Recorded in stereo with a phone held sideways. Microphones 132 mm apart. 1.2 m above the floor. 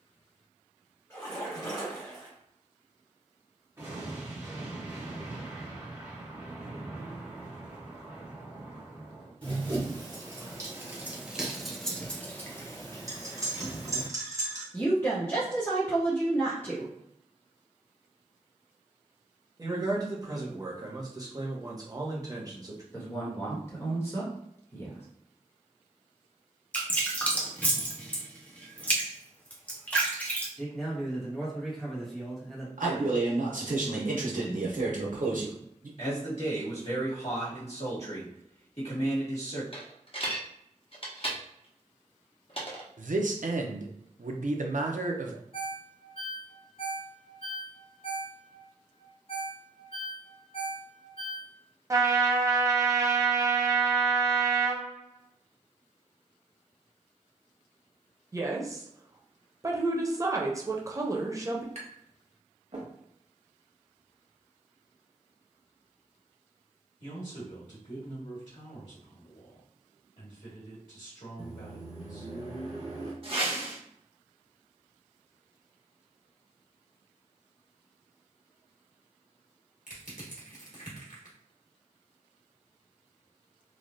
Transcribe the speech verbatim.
You've done just as I told you not to. In regard to the present work, I must disclaim at once all intentions of... Does one want to own some? Yes. Dick now knew that the North would recover the field, and that... I really am not sufficiently interested in the affair to oppose you. As the day was very hot and sultry, he commanded his servant... This end would be the matter of... Yes, but who decides what color shall be... He also built a good number of towers upon the wall, and fitted it to strong batteries.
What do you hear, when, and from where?
1.1 s a splash: 25° left (ahead or behind), 1.3 m
3.8 s an explosion: 20° right (ahead or behind), 1.3 m
9.4 s running footsteps: 40° right (ahead or behind), 1.6 m; by 14.1 s 40° left (ahead or behind), 1.7 m
13.1 s cutlery clinking: 25° right (ahead or behind), 0.9 m
14.7 s a woman speaking: 15° left (ahead or behind), 0.7 m
19.6 s a man speaking: 25° right (ahead or behind), 0.9 m
22.9 s a man speaking: 20° left (ahead or behind), 1.3 m
26.7 s dripping: 10° left (ahead or behind), 0.7 m
30.6 s a man speaking: centre (ahead or behind), 1.4 m
32.8 s a man speaking: 85° right, 1.1 m
36.0 s a man speaking: 55° left (ahead or behind), 1.5 m
39.7 s a dropped coin: 45° left (ahead or behind), 0.8 m
43.0 s a man speaking: 75° right (ahead or behind), 0.5 m
45.5 s a ringtone: 40° left (ahead or behind), 0.9 m
51.9 s a trumpet: 25° right (ahead or behind), 0.6 m
58.3 s a woman speaking: 25° right (ahead or behind), 0.6 m
61.8 s tapping: 60° right (ahead or behind), 1.0 m
67.0 s a man speaking: 65° left (ahead or behind), 1.5 m
71.4 s a microwave: 50° right (ahead or behind), 1.7 m
73.2 s a whoosh: 45° right (ahead or behind), 0.8 m
79.9 s crushing: 80° left, 1.3 m